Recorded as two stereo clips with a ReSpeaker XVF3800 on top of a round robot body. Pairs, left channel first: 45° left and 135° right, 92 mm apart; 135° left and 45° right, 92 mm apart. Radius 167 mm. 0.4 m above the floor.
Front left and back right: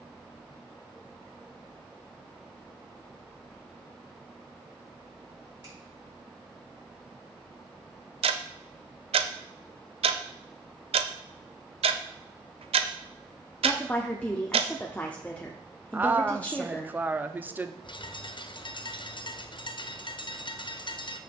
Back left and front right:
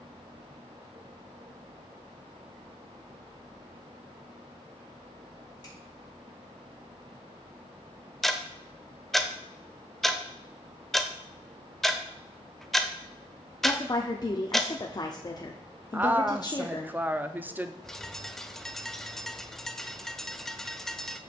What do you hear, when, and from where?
5.6 s a finger snap: straight behind, 4 m
8.2 s ticking: 135° right, 0.7 m
13.6 s a woman speaking: 115° left, 1.2 m
15.9 s a woman speaking: 90° right, 0.9 m
17.8 s a bird: 50° left, 0.8 m